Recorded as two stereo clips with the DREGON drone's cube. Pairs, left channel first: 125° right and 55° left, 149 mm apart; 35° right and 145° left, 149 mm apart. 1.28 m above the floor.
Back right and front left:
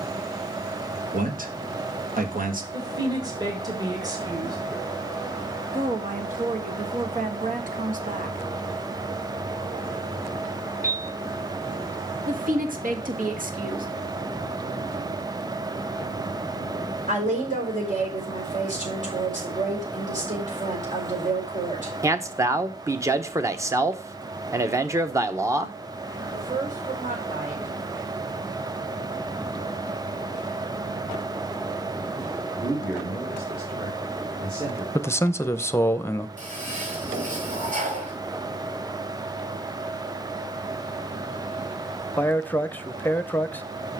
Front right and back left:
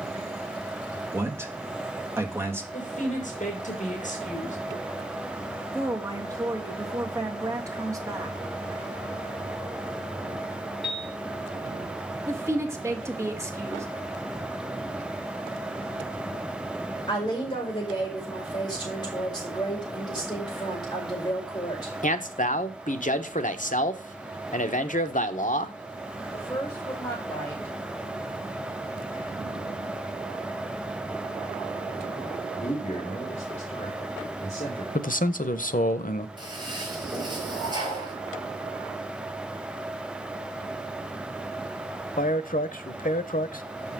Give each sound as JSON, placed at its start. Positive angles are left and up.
{"t": 1.1, "sound": "a man speaking", "azimuth_deg": 75, "distance_m": 1.6}
{"t": 2.7, "sound": "a woman speaking", "azimuth_deg": -5, "distance_m": 2.0}
{"t": 5.7, "sound": "a woman speaking", "azimuth_deg": 80, "distance_m": 1.8}
{"t": 10.8, "sound": "a piano", "azimuth_deg": 55, "distance_m": 3.5}
{"t": 12.3, "sound": "a woman speaking", "azimuth_deg": 75, "distance_m": 1.5}
{"t": 17.1, "sound": "a woman speaking", "azimuth_deg": 25, "distance_m": 4.5}
{"t": 22.0, "sound": "a man speaking", "azimuth_deg": -15, "distance_m": 0.9}
{"t": 26.3, "sound": "a woman speaking", "azimuth_deg": 35, "distance_m": 5.0}
{"t": 32.5, "sound": "a man speaking", "azimuth_deg": 5, "distance_m": 2.0}
{"t": 35.0, "sound": "a man speaking", "azimuth_deg": -50, "distance_m": 0.7}
{"t": 36.4, "sound": "a toilet flushing", "azimuth_deg": 85, "distance_m": 5.5}
{"t": 42.2, "sound": "a man speaking", "azimuth_deg": -45, "distance_m": 0.7}